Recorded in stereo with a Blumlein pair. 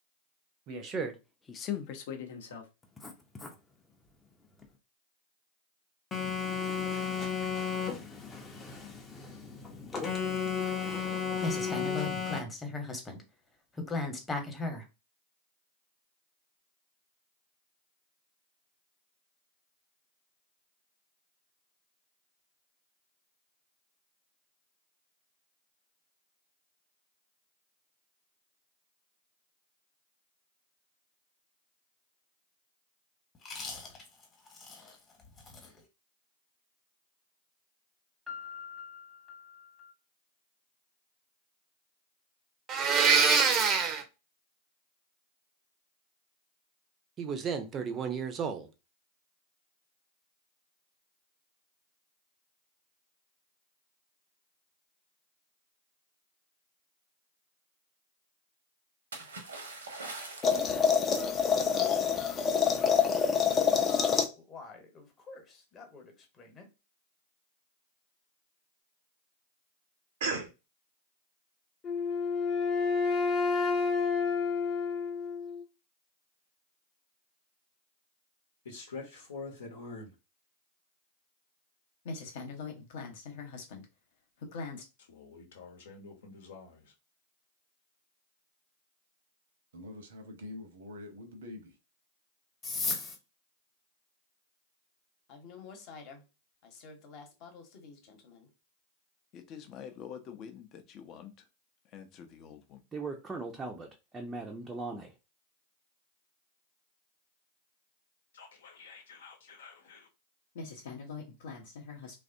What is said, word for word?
Reassured, he soon persuaded himself. Missus Vanderbilt glanced at her husband, who glanced back at her. He was then thirty-one years old. Why, of course, that would explain it. It stretched forth an arm. Missus Vanderloy glanced at her husband, who glanced. Slowly, Tarzan opened his eyes. And let us have a game of laureate with the baby. I've no more cider. I served the last bottles to these gentlemen. It is my Lord the Wind that you want, answered the old woman. They were Colonel Talbot and Madame Delaunay. Missus Vanderloy glanced at her husband.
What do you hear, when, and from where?
0.7 s a man speaking: 40° right, 0.7 m; by 2.7 s 70° left, 1.1 m
2.8 s writing: 10° left, 0.6 m
6.1 s a phone buzzing: 15° left, 0.7 m
11.4 s a woman speaking: 15° left, 1.0 m
33.4 s chewing: 20° left, 1.2 m
38.3 s a piano: 5° right, 0.9 m
42.7 s a blender: 30° right, 0.6 m
47.2 s a man speaking: 25° right, 0.6 m
59.1 s a splash: 70° right, 0.7 m
60.4 s boiling: 25° left, 0.5 m
64.4 s a man speaking: 25° left, 1.1 m
70.2 s a cough: 60° right, 0.5 m
71.8 s a flute: 20° left, 0.9 m
78.7 s a man speaking: 65° left, 0.9 m
82.0 s a woman speaking: 55° left, 1.1 m
85.0 s a man speaking: 60° left, 0.9 m
89.7 s a man speaking: 60° right, 0.8 m
92.6 s a whoosh: 20° left, 1.1 m
95.3 s a woman speaking: 40° left, 1.1 m
99.3 s a man speaking: 35° left, 0.6 m
102.9 s a man speaking: 15° right, 0.5 m
108.3 s whispering: 65° left, 0.9 m
110.5 s a woman speaking: 60° left, 0.8 m